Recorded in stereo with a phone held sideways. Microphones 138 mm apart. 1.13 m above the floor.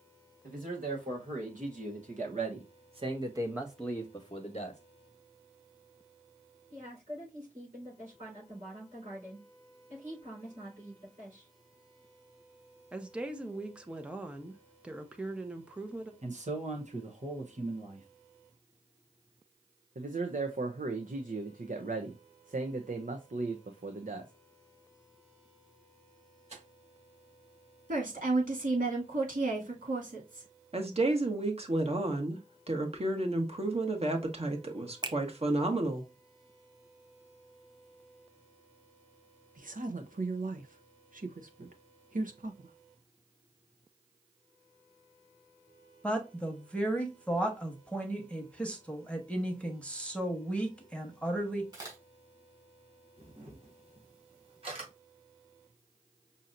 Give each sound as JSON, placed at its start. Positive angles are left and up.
{"t": 0.4, "sound": "a man speaking", "side_deg": -75, "distance_m": 3.0}
{"t": 6.7, "sound": "a woman speaking", "side_deg": -65, "distance_m": 4.0}
{"t": 12.9, "sound": "a woman speaking", "side_deg": -10, "distance_m": 0.7}
{"t": 16.2, "sound": "a man speaking", "side_deg": -60, "distance_m": 1.0}
{"t": 19.9, "sound": "a man speaking", "side_deg": -70, "distance_m": 0.6}
{"t": 26.5, "sound": "tearing paper", "side_deg": -50, "distance_m": 3.5}
{"t": 27.9, "sound": "a woman speaking", "side_deg": -85, "distance_m": 2.5}
{"t": 30.7, "sound": "a woman speaking", "side_deg": -50, "distance_m": 1.1}
{"t": 35.0, "sound": "a finger snap", "side_deg": -30, "distance_m": 0.5}
{"t": 39.5, "sound": "a woman speaking", "side_deg": -75, "distance_m": 0.9}
{"t": 46.0, "sound": "a woman speaking", "side_deg": 10, "distance_m": 1.2}
{"t": 51.7, "sound": "a crack", "side_deg": -30, "distance_m": 2.5}
{"t": 53.2, "sound": "a camera shutter", "side_deg": -45, "distance_m": 2.5}